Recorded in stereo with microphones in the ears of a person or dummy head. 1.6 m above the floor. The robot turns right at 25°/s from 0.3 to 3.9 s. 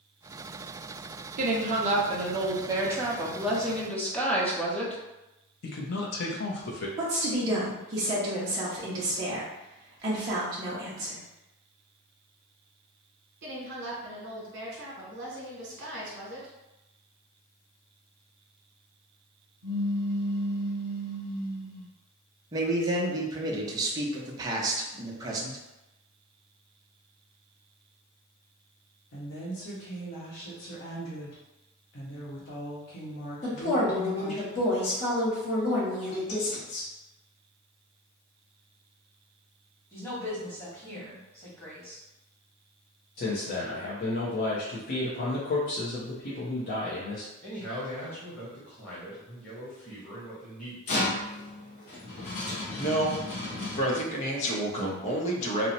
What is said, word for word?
Getting hung up in an old bear trap a blessing in disguise, was it? He could not take off the fig. What's to be done? He said to himself in despair, and found no answer. Getting hung up in an old bear trap a blessing in disguise, was it? May we then be permitted to speak of the past in the present? And then Sir Kay lashed at Sir Andred, and therewithal King Mark... The poor woman and her boys followed forlornly at a distance. There's no business up here, said Grace. Since then I have been obliged to feed upon the corpses of the people who die in this... Anyhow, they asked you about the climate and yellow fever and what the need... No, for I think an answer will come only direct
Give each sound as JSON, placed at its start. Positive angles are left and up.
{"t": 1.4, "sound": "a woman speaking", "azimuth_deg": -55, "distance_m": 0.7}
{"t": 5.6, "sound": "a man speaking", "side_deg": 55, "distance_m": 0.6}
{"t": 7.0, "sound": "a woman speaking", "side_deg": -25, "distance_m": 0.6}
{"t": 13.4, "sound": "a woman speaking", "side_deg": -65, "distance_m": 1.0}
{"t": 19.6, "sound": "a pop", "side_deg": 25, "distance_m": 1.7}
{"t": 22.5, "sound": "a man speaking", "side_deg": -25, "distance_m": 0.6}
{"t": 29.1, "sound": "a woman speaking", "side_deg": 65, "distance_m": 1.0}
{"t": 33.4, "sound": "a woman speaking", "side_deg": 55, "distance_m": 1.4}
{"t": 39.9, "sound": "a woman speaking", "side_deg": 10, "distance_m": 1.1}
{"t": 43.2, "sound": "a man speaking", "side_deg": 40, "distance_m": 0.6}
{"t": 47.4, "sound": "a man speaking", "side_deg": 5, "distance_m": 0.9}
{"t": 50.9, "sound": "a rattle", "side_deg": 35, "distance_m": 0.6}
{"t": 52.8, "sound": "a man speaking", "side_deg": 40, "distance_m": 0.6}